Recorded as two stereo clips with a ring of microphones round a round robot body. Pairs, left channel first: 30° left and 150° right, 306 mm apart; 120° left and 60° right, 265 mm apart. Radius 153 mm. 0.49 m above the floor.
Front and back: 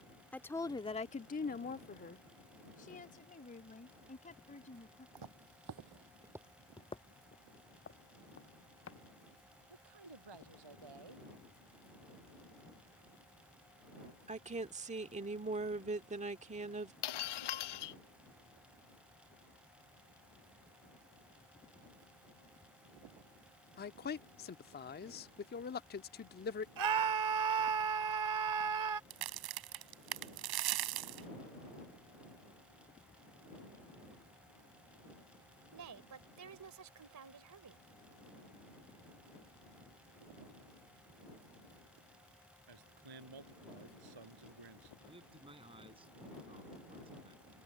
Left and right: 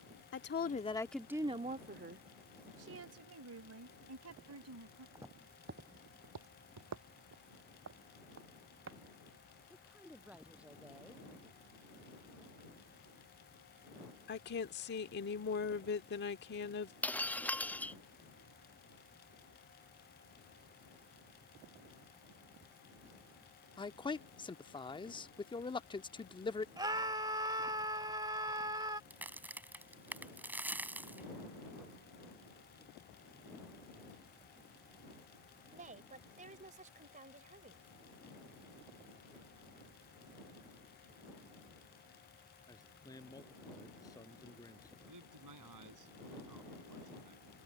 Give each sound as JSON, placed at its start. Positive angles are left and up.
{"t": 0.3, "sound": "a woman speaking", "azimuth_deg": 115}
{"t": 5.2, "sound": "footsteps", "azimuth_deg": -140}
{"t": 9.7, "sound": "a woman speaking", "azimuth_deg": -145}
{"t": 14.3, "sound": "a woman speaking", "azimuth_deg": 150}
{"t": 17.0, "sound": "breaking glass", "azimuth_deg": 35}
{"t": 23.8, "sound": "a man speaking", "azimuth_deg": 60}
{"t": 26.8, "sound": "a scream", "azimuth_deg": -135}
{"t": 29.1, "sound": "a crack", "azimuth_deg": -145}
{"t": 35.7, "sound": "a woman speaking", "azimuth_deg": -125}
{"t": 42.7, "sound": "a man speaking", "azimuth_deg": -160}
{"t": 45.0, "sound": "a man speaking", "azimuth_deg": -75}